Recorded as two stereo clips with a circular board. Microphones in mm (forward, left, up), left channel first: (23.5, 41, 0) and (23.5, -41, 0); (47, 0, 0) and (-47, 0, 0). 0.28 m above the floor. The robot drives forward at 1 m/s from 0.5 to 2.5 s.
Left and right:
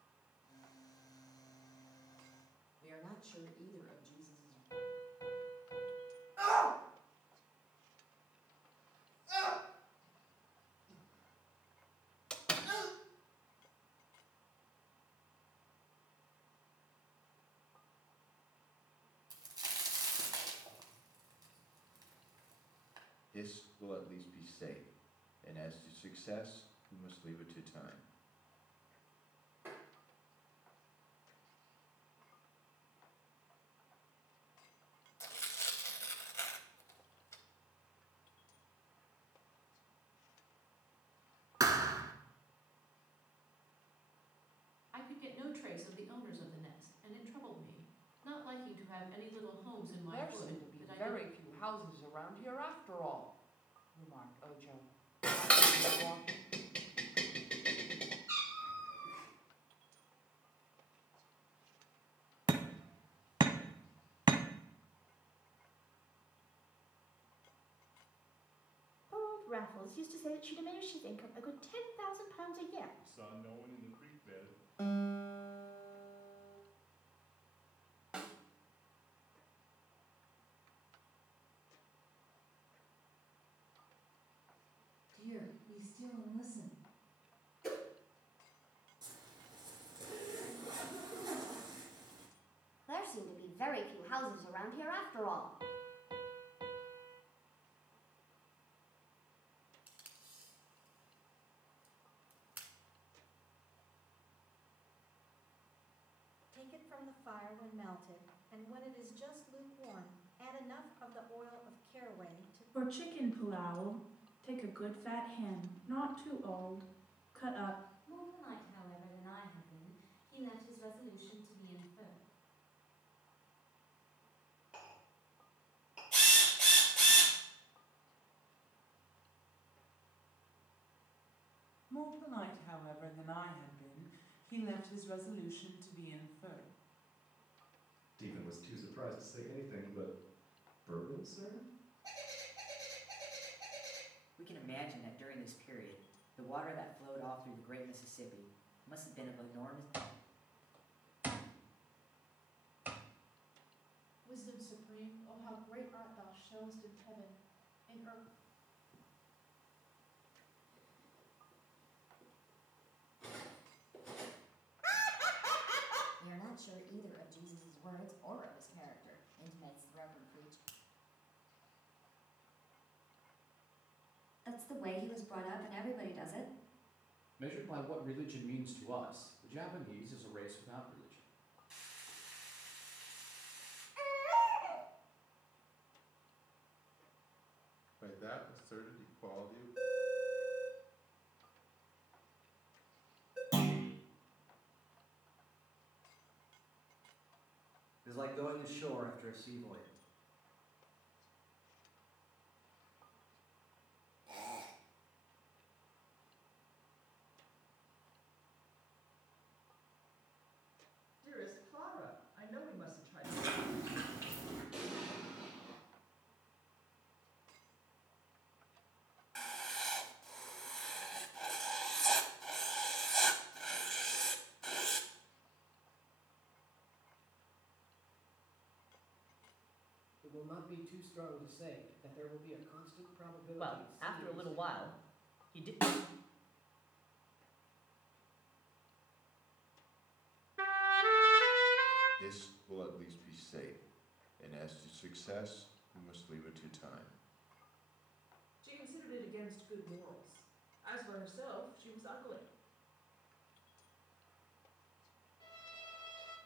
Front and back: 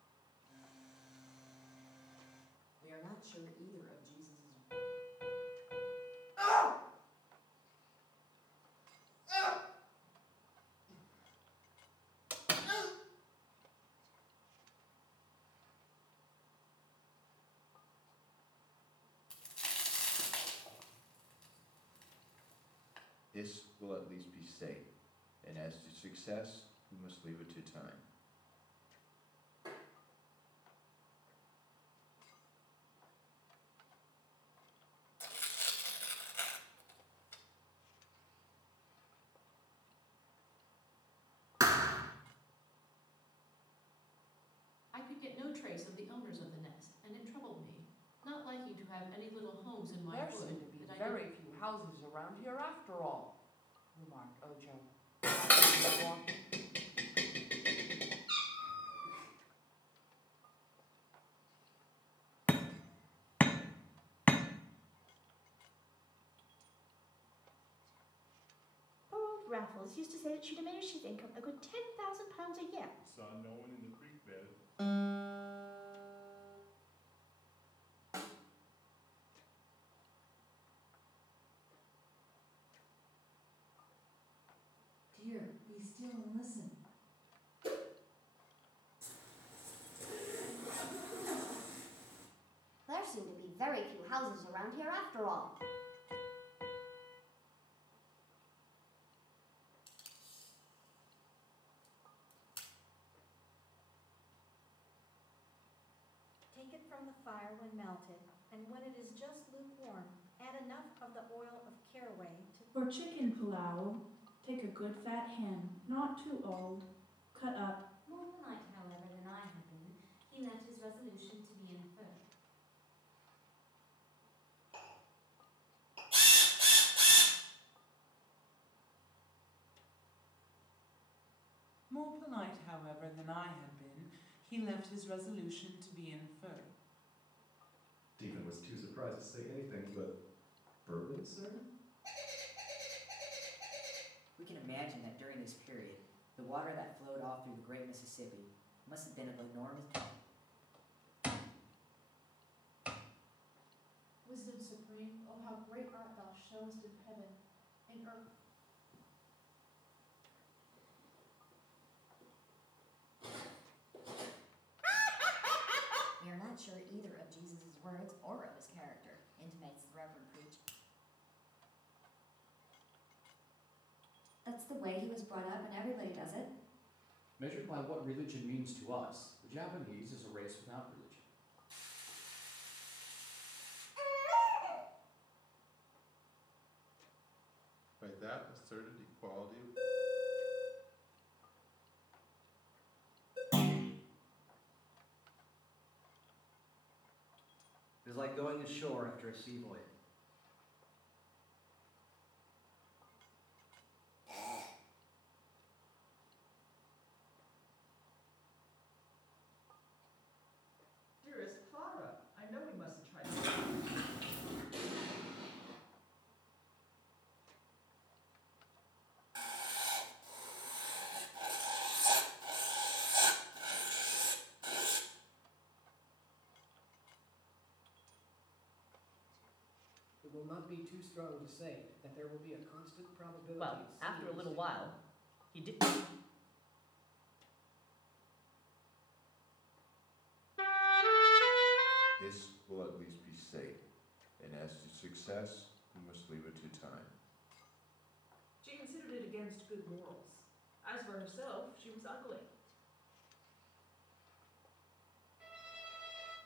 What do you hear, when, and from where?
2.8 s a woman speaking: 15° left, 1.6 m
4.7 s a piano: 65° left, 2 m
6.4 s a shout: 70° right, 1.7 m
12.3 s a door slam: 150° left, 0.6 m
19.3 s a crack: 80° right, 1.3 m
23.3 s a man speaking: 125° left, 1.1 m
29.6 s tapping: 150° right, 2.5 m
35.2 s tearing paper: 50° left, 0.6 m
41.6 s a thud: 130° right, 0.8 m
44.9 s a woman speaking: 40° right, 2.0 m
50.1 s a woman speaking: 40° left, 1.0 m
55.2 s dishes clattering: 35° left, 0.7 m
58.3 s a cat meowing: 145° right, 3 m
62.5 s hammering: 70° right, 0.5 m
69.1 s a woman speaking: 115° left, 1.1 m
73.0 s a man speaking: 35° right, 1.3 m
74.8 s a guitar: 75° left, 1.4 m
78.1 s a snare drum: 160° right, 0.9 m
85.1 s a woman speaking: 120° right, 2.5 m
87.6 s a whoosh: 175° left, 2.5 m
89.0 s a zipper: 120° right, 1.9 m
92.9 s a woman speaking: 145° left, 1.3 m
95.6 s a piano: 65° right, 0.5 m
99.9 s tape being pulled: 20° right, 1.3 m
106.5 s a woman speaking: 55° right, 1.1 m
112.7 s a woman speaking: straight behind, 3.5 m
118.1 s a woman speaking: 135° left, 1.9 m
124.7 s a clink: 165° right, 4 m
126.1 s a drill: straight behind, 3.5 m
131.9 s a woman speaking: 90° left, 1.5 m
138.2 s a man speaking: 120° right, 3.5 m
142.0 s a bird: 130° right, 4 m
144.4 s a man speaking: 160° left, 1.7 m
149.9 s an alarm clock: 120° right, 0.8 m
154.2 s a woman speaking: straight behind, 1.9 m
158.3 s cutlery clinking: 175° left, 2.5 m
164.8 s laughter: 60° left, 1.3 m
166.2 s a woman speaking: 95° left, 1.6 m
170.7 s a finger snap: 90° right, 0.8 m
174.4 s a woman speaking: 170° left, 2 m
177.4 s a man speaking: 140° right, 1.5 m
181.7 s frying: 170° right, 2.5 m
184.0 s a baby crying: 160° right, 1.7 m
188.0 s a man speaking: 105° left, 1.0 m
189.8 s a phone ringing: 170° right, 2.5 m
193.5 s a clunk: 125° right, 4 m
198.1 s a man speaking: 70° right, 2 m
204.3 s a squeak: 95° right, 2 m
211.2 s a woman speaking: 110° right, 3 m
213.2 s chewing: 140° right, 3 m
214.7 s an explosion: 170° right, 2 m
219.3 s writing: 175° left, 0.7 m
230.2 s a man speaking: 110° right, 1.3 m
233.6 s a man speaking: 55° left, 0.9 m
235.8 s a snare drum: 150° left, 1.0 m
240.6 s a trumpet: 35° right, 1.0 m
242.2 s a man speaking: 5° right, 1.0 m
248.6 s a woman speaking: 75° right, 2.5 m
255.4 s a violin: 100° left, 1.2 m